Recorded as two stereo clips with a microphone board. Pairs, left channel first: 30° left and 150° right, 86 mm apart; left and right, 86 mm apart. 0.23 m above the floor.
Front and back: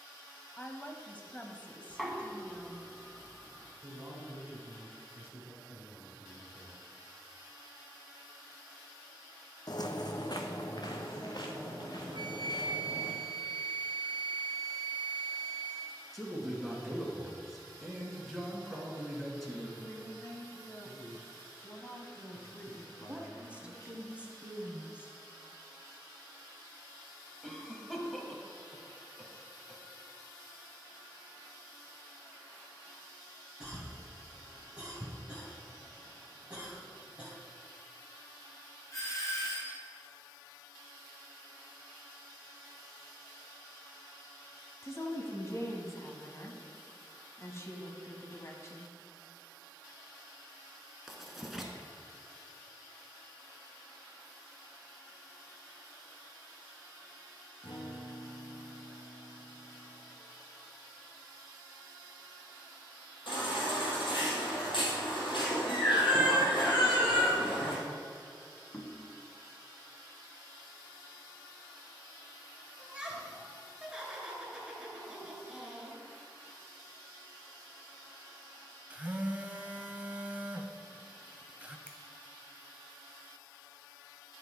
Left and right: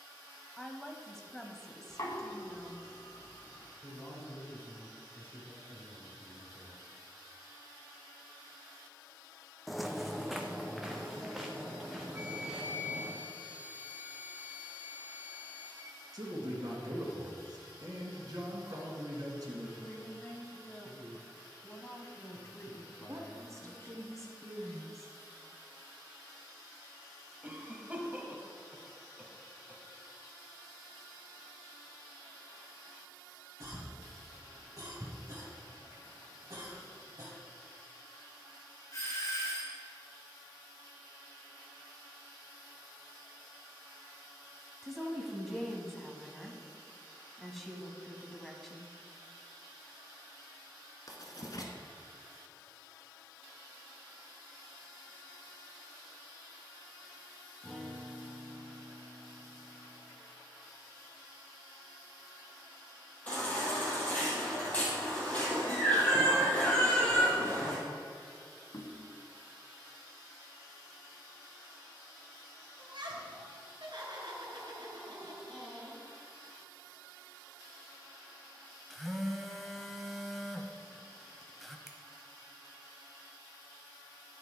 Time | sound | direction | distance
0.6 | a woman speaking | 20° left | 0.9 m
1.9 | knocking | 115° left | 1.0 m
3.8 | a man speaking | 150° left | 1.7 m
9.7 | footsteps | straight ahead | 0.5 m
12.1 | a flute | 155° right | 1.7 m
16.1 | a man speaking | 60° right | 2.5 m
19.8 | a woman speaking | 55° left | 1.4 m
23.0 | a woman speaking | 85° right | 1.5 m
27.4 | a cough | 50° right | 1.5 m
33.6 | a cough | 85° right | 1.4 m
38.9 | a doorbell | 65° left | 3 m
44.8 | a woman speaking | 5° left | 1.2 m
51.1 | writing | 125° left | 1.2 m
57.6 | a guitar | 10° left | 1.3 m
63.3 | a baby crying | 20° left | 3 m
68.7 | knocking | 75° left | 1.0 m
72.8 | laughter | 70° right | 2.5 m
78.9 | a phone buzzing | straight behind | 0.6 m
81.9 | a finger snap | 10° right | 1.0 m